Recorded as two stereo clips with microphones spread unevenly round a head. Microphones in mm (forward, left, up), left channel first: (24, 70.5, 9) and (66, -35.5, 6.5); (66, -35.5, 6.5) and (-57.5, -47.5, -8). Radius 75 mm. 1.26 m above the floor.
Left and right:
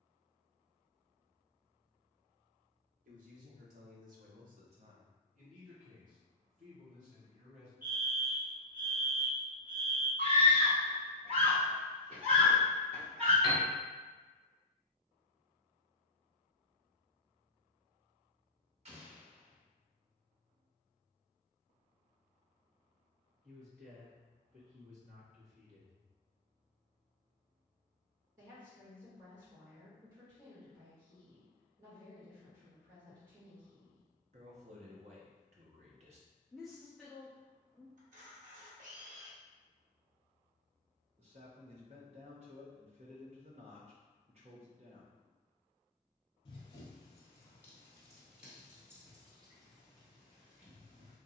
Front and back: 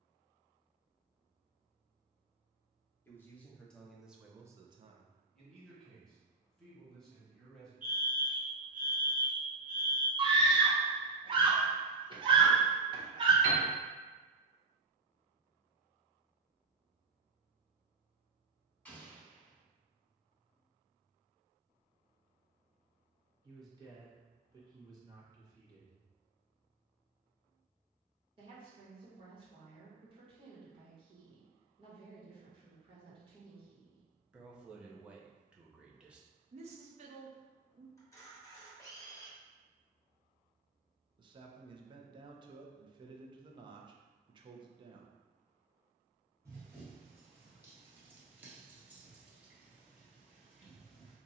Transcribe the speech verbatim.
It was using her tongue in this way most of the time. In either case, feebleness and irresolute He was dead, but he was not defeated. They had strings of brass wire, which were tuned by a key, not very different from the present tuning key. Beryl floated away to a great distance. Missus Biddle... The sapling is bent down to it and fitted into the notch, which holds it down.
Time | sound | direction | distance
3.0 | a man speaking | 70° right | 1.3 m
5.3 | a man speaking | 80° right | 1.7 m
7.8 | a fire alarm | 125° right | 1.0 m
10.2 | a scream | 125° right | 1.0 m
13.4 | a piano | 160° left | 1.4 m
18.9 | an explosion | 65° right | 1.8 m
23.4 | a man speaking | 115° right | 1.5 m
28.4 | a woman speaking | 130° right | 1.8 m
34.3 | a man speaking | 100° right | 0.8 m
36.5 | a woman speaking | 160° right | 0.8 m
38.0 | a camera shutter | 60° right | 1.3 m
41.2 | a man speaking | 120° right | 0.7 m
46.5 | running footsteps | 115° left | 1.5 m